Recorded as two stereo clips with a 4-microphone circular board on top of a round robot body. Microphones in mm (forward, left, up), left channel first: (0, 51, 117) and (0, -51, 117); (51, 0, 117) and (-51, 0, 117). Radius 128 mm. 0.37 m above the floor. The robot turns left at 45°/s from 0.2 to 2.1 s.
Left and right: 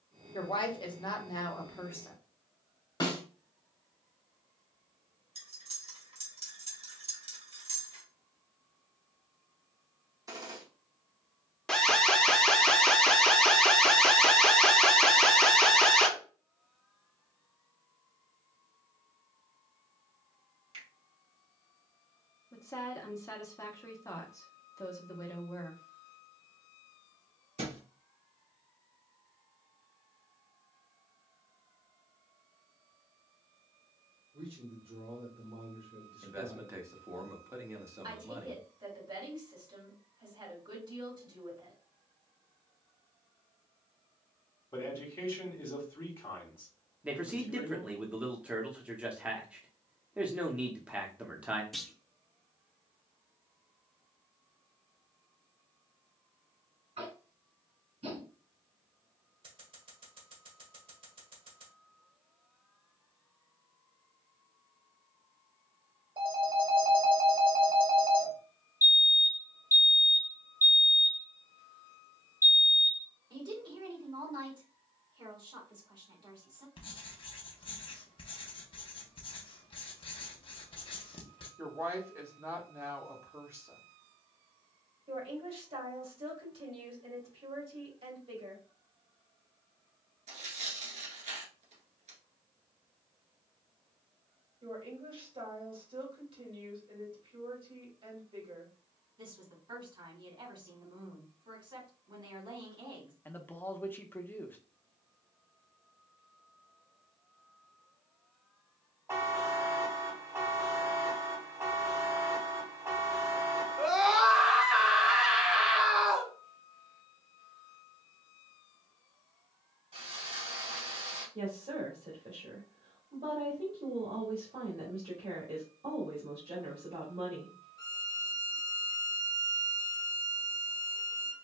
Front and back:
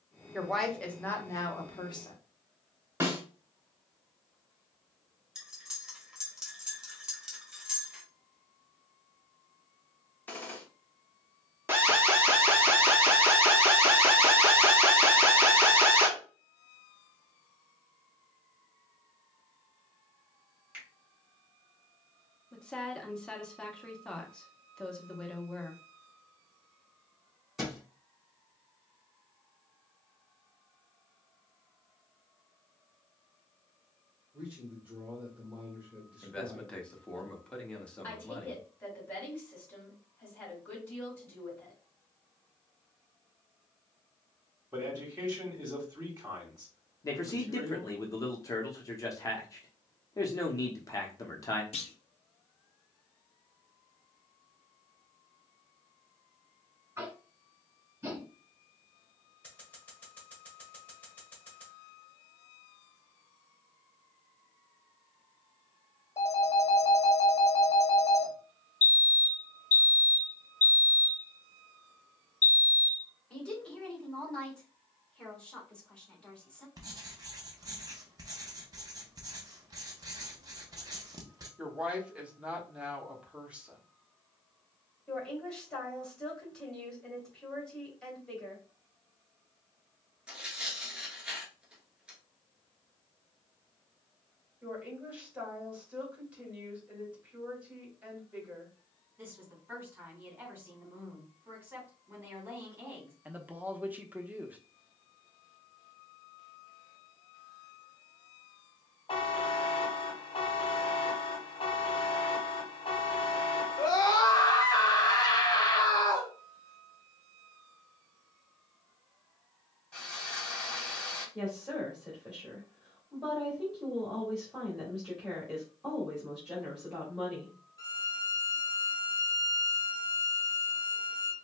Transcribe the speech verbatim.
Your wife is not now a person. What sad, unsatisfactory thoughts those of the widow were. Reaching the draw that the miners have described. Investment takes the form of putting in a sum I of money. I take it that the betting system has had a good deal to do with it. But education is of three kinds. They proceed material, differently with the little turtles which are just hatched. There's no need to pack them or tie them. You didn't hear anything all night. Harold shot this question at Darcy suddenly. Your wife is not now a person. Your English style still continues in its purity and vigor. Your English style still continues in its purity and vigor. This was the first time he had ever seen the moon, for except when they are laying eggs. And the balls which he produced. Yes, sir, said Fisher. But I think you will always find that Mister Kara is always most generous about money.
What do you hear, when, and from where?
0.3 s a woman speaking: 100° left, 1.1 m; by 2.2 s 20° left, 1.1 m
3.0 s a snare drum: 120° left, 1.4 m
5.3 s cutlery clinking: 95° right, 1.4 m
10.3 s a gunshot: 60° right, 1.3 m
11.7 s an alarm: 160° left, 1.1 m
20.7 s a finger snap: 100° right, 2.5 m
22.5 s a woman speaking: 75° left, 1.2 m
27.6 s a thud: 90° right, 2.5 m
34.3 s a man speaking: 105° right, 1.4 m
36.2 s a man speaking: 70° right, 1.2 m
38.0 s a woman speaking: 70° right, 2.5 m
44.7 s a man speaking: 130° left, 1.6 m
47.0 s a man speaking: 25° right, 0.9 m
51.7 s a clunk: straight ahead, 0.7 m
57.0 s tapping: 110° right, 2 m
59.4 s scissors: 75° right, 1.9 m
66.2 s a phone ringing: 55° right, 1.4 m
68.8 s a fire alarm: 60° right, 1.9 m
73.3 s a woman speaking: 75° right, 2.0 m
76.8 s writing: 125° left, 0.6 m
81.6 s a woman speaking: 115° right, 1.3 m
85.1 s a woman speaking: 80° right, 2.5 m
90.3 s tearing paper: 100° right, 1.0 m
94.6 s a woman speaking: 105° right, 2 m
99.2 s a woman speaking: 115° right, 2 m
103.2 s a man speaking: 130° left, 0.8 m
109.1 s a buzzer: 30° right, 0.8 m
113.8 s a scream: 10° right, 1.2 m
119.9 s sawing: 80° right, 2.5 m
121.3 s a woman speaking: 95° right, 1.7 m
127.8 s a violin: 45° left, 1.4 m